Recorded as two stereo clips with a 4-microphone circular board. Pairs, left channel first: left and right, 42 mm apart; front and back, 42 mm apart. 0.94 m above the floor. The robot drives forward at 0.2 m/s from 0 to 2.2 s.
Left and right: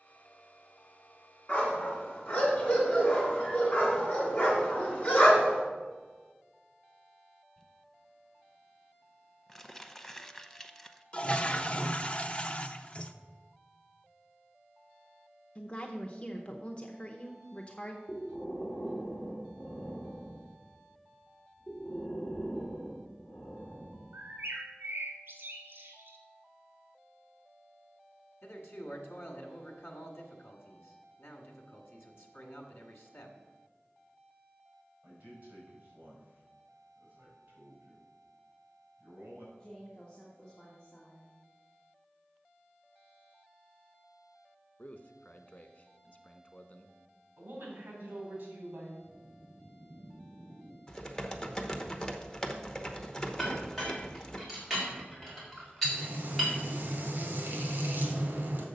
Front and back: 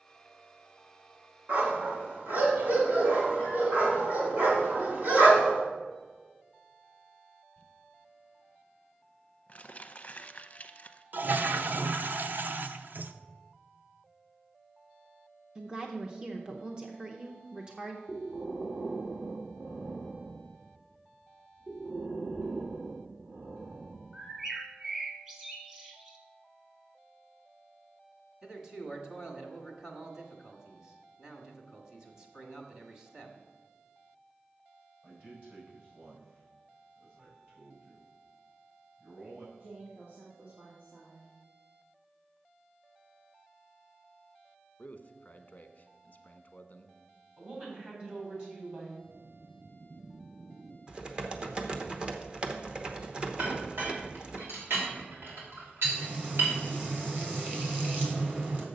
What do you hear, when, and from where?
1.5 s a dog barking: 140° left, 2.5 m; by 5.6 s 145° left, 2.5 m
7.6 s crumpling: 20° left, 0.6 m
11.1 s a toilet flushing: 150° left, 0.5 m
15.6 s a woman speaking: 130° left, 0.7 m
18.1 s breathing: 145° left, 2 m
24.1 s a bird: 110° right, 1.3 m
28.4 s a man speaking: 115° left, 1.6 m
35.0 s a man speaking: 140° right, 4.5 m
39.5 s a woman speaking: 155° left, 1.9 m
44.8 s a man speaking: 50° left, 1.0 m
47.4 s a woman speaking: 130° right, 4 m
49.0 s a whoosh: 170° left, 2.0 m
50.9 s typing on a keyboard: 145° left, 0.9 m
53.4 s a clink: 175° left, 3 m
55.8 s frying: 130° right, 1.9 m